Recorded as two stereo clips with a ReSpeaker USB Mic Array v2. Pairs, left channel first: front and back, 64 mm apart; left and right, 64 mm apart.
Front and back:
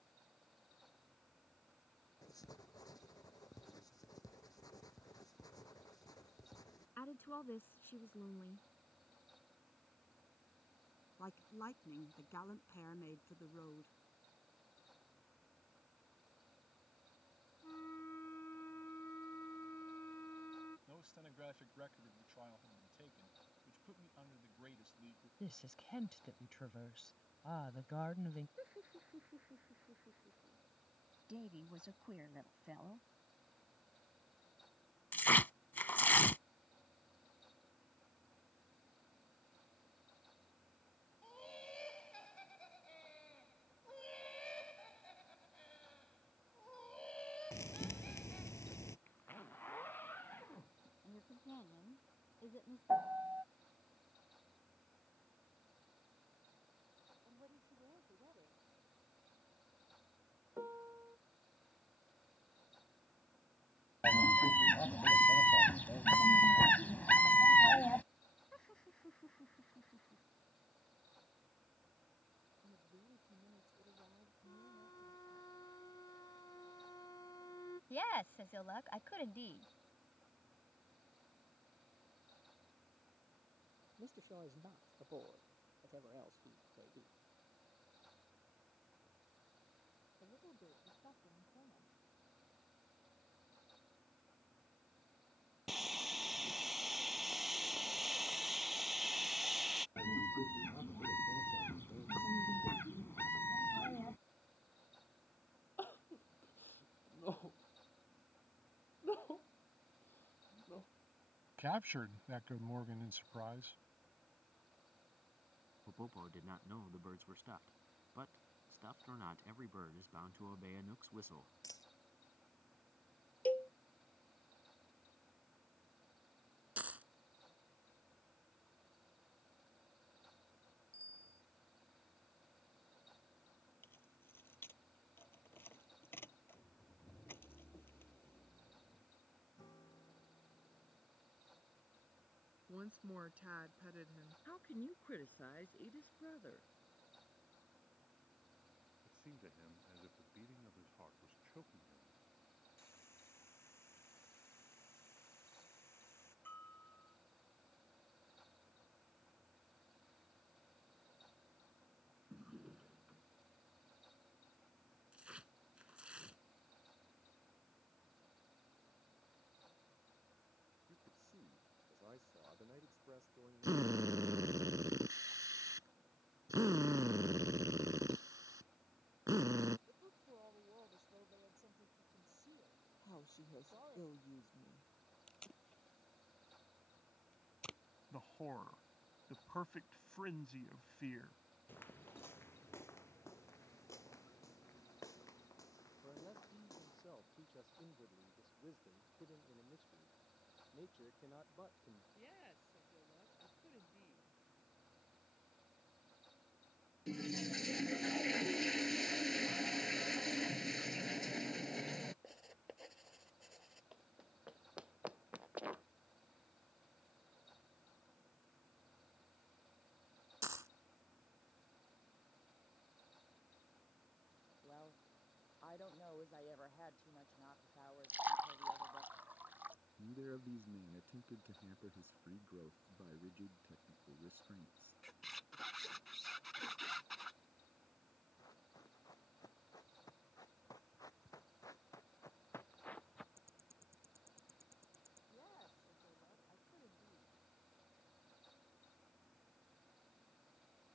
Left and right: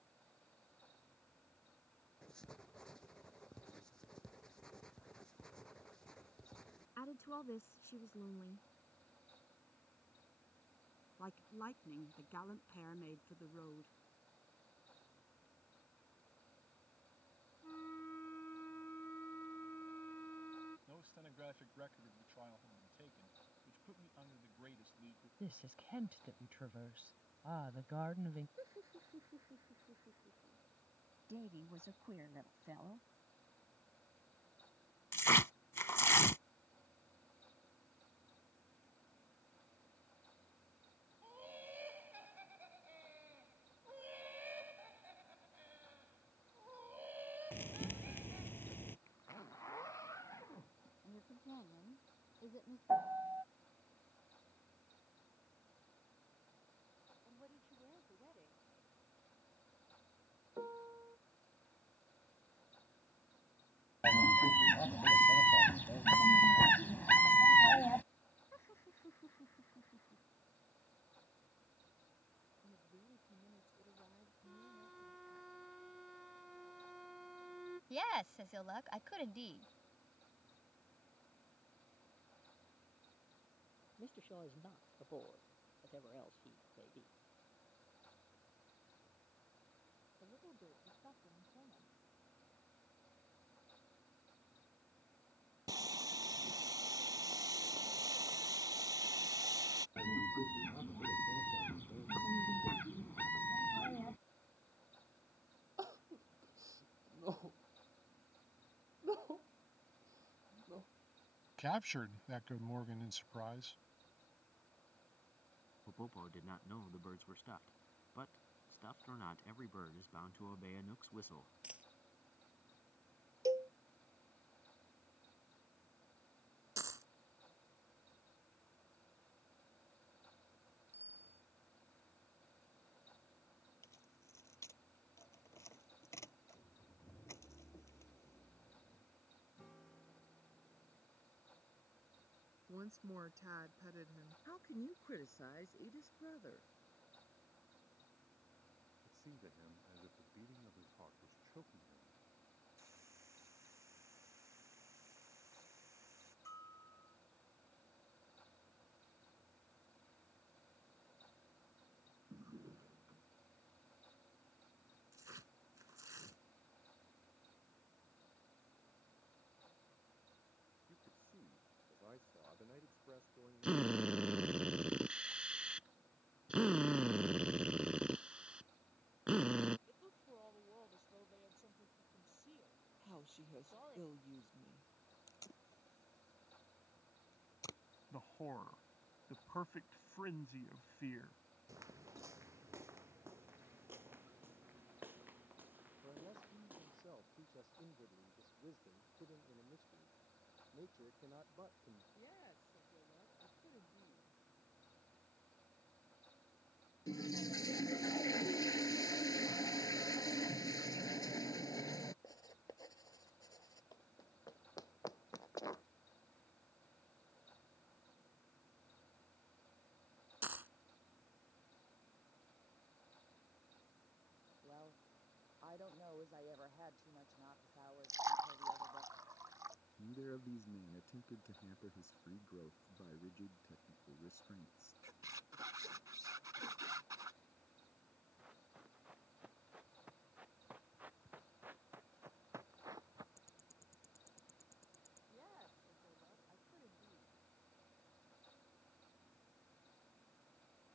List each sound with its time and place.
2.2 s writing: 10° left
7.0 s a woman speaking: 50° left
11.2 s a woman speaking: 40° left
17.6 s a flute: 45° left
20.9 s a man speaking: 120° right
25.4 s a woman speaking: 75° right
28.6 s laughter: 110° right
31.3 s a woman speaking: 115° right
35.1 s tearing paper: 55° left
41.2 s laughter: 65° right
47.5 s a thud: 40° left
49.1 s a zipper: 55° left
51.0 s a woman speaking: 55° left
52.9 s a piano: 130° right
57.2 s a woman speaking: 170° right
60.6 s a piano: 130° right
64.0 s a scream: 50° left
68.5 s laughter: 70° left
72.6 s a woman speaking: 165° right
74.5 s a violin: 5° right
77.9 s a woman speaking: 15° right
84.0 s a man speaking: 160° left
90.2 s a woman speaking: straight ahead
95.7 s sawing: 95° right
100.0 s a scream: 40° left
105.8 s crying: 60° right
111.6 s a man speaking: 175° right
115.9 s a man speaking: 135° left
121.6 s a dropped coin: 20° right
123.5 s a cowbell: 65° right
126.8 s a dropped coin: 115° right
130.9 s a bicycle bell: 140° right
133.8 s keys jangling: 50° left
139.6 s a guitar: 10° left
142.7 s a woman speaking: 115° right
144.4 s a woman speaking: 60° left
149.1 s a man speaking: 110° right
152.8 s frying: 50° right
156.4 s a bell: 55° left
162.3 s a drawer: 105° right
165.1 s tearing paper: 110° right
170.9 s a man speaking: 145° right
173.6 s a drill: 160° right
179.9 s a woman speaking: 170° right
183.0 s a woman speaking: straight ahead
185.3 s tape being pulled: 75° left
188.1 s a man speaking: 70° left
191.7 s footsteps: 60° right; by 197.0 s 25° right
196.0 s a man speaking: 85° right
202.2 s a woman speaking: 85° left
207.1 s a toilet flushing: 85° left
212.2 s writing: 95° left
213.9 s running footsteps: 95° left; by 215.8 s 115° left
220.4 s a dropped coin: 145° right
224.6 s a woman speaking: 75° right
228.0 s a splash: 120° right
230.0 s a man speaking: 130° left
235.0 s a squeak: 90° right
238.4 s running footsteps: 15° right; by 243.3 s 90° right
243.4 s ticking: 135° left
245.3 s a woman speaking: 25° right